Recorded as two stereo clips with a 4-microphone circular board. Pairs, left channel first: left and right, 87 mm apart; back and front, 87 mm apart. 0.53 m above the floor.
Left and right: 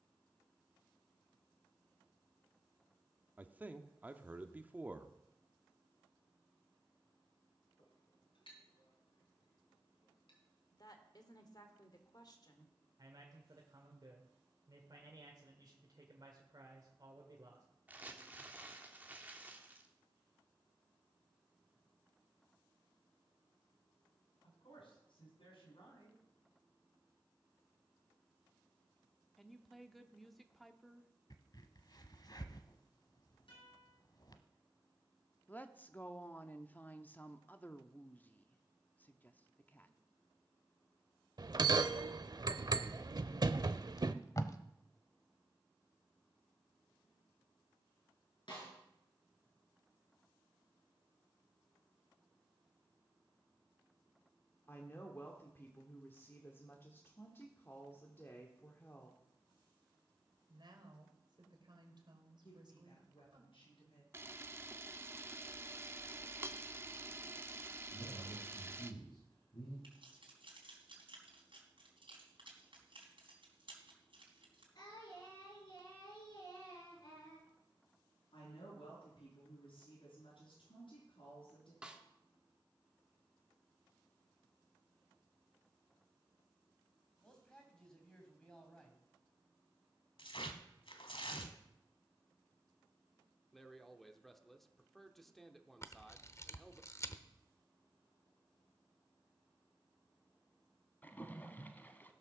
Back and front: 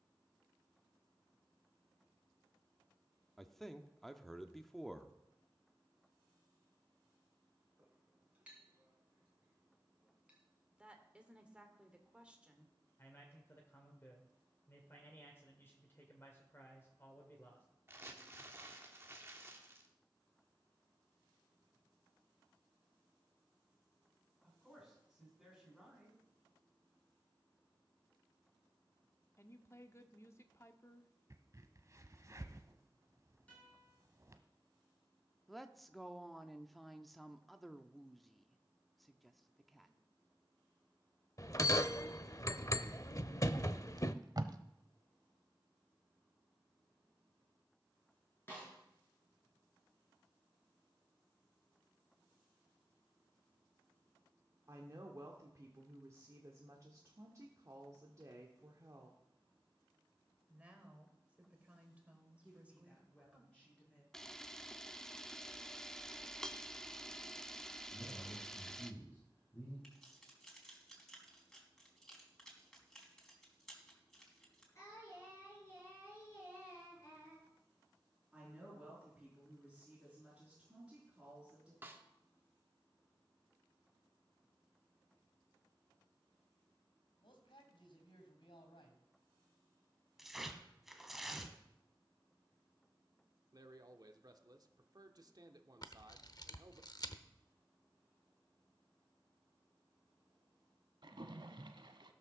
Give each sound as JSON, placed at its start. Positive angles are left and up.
{"t": 3.4, "sound": "a man speaking", "azimuth_deg": -100, "distance_m": 0.7}
{"t": 7.8, "sound": "a clink", "azimuth_deg": 75, "distance_m": 3.0}
{"t": 10.7, "sound": "a woman speaking", "azimuth_deg": 75, "distance_m": 1.8}
{"t": 13.0, "sound": "a man speaking", "azimuth_deg": -120, "distance_m": 1.6}
{"t": 17.9, "sound": "crumpling", "azimuth_deg": -35, "distance_m": 1.4}
{"t": 24.4, "sound": "a man speaking", "azimuth_deg": 90, "distance_m": 6.0}
{"t": 29.4, "sound": "a woman speaking", "azimuth_deg": 180, "distance_m": 0.9}
{"t": 31.3, "sound": "a crack", "azimuth_deg": 50, "distance_m": 0.8}
{"t": 33.5, "sound": "a guitar", "azimuth_deg": 105, "distance_m": 6.5}
{"t": 35.5, "sound": "a woman speaking", "azimuth_deg": 95, "distance_m": 0.7}
{"t": 41.4, "sound": "a bell", "azimuth_deg": -130, "distance_m": 0.6}
{"t": 44.0, "sound": "tape being pulled", "azimuth_deg": 40, "distance_m": 0.7}
{"t": 48.5, "sound": "a snare drum", "azimuth_deg": 115, "distance_m": 7.0}
{"t": 54.7, "sound": "a woman speaking", "azimuth_deg": 35, "distance_m": 1.2}
{"t": 60.5, "sound": "a woman speaking", "azimuth_deg": -70, "distance_m": 3.0}
{"t": 62.4, "sound": "a woman speaking", "azimuth_deg": 105, "distance_m": 7.0}
{"t": 64.1, "sound": "a camera shutter", "azimuth_deg": -105, "distance_m": 0.7}
{"t": 67.9, "sound": "a man speaking", "azimuth_deg": 115, "distance_m": 6.0}
{"t": 69.8, "sound": "keys jangling", "azimuth_deg": -95, "distance_m": 3.5}
{"t": 74.8, "sound": "singing", "azimuth_deg": 125, "distance_m": 7.5}
{"t": 78.3, "sound": "a woman speaking", "azimuth_deg": 90, "distance_m": 5.5}
{"t": 81.8, "sound": "a snare drum", "azimuth_deg": -25, "distance_m": 1.2}
{"t": 87.2, "sound": "a man speaking", "azimuth_deg": 170, "distance_m": 3.0}
{"t": 90.2, "sound": "tearing paper", "azimuth_deg": 85, "distance_m": 1.3}
{"t": 93.5, "sound": "a man speaking", "azimuth_deg": 5, "distance_m": 1.0}
{"t": 95.8, "sound": "a camera shutter", "azimuth_deg": 145, "distance_m": 0.7}
{"t": 101.0, "sound": "a splash", "azimuth_deg": 20, "distance_m": 1.0}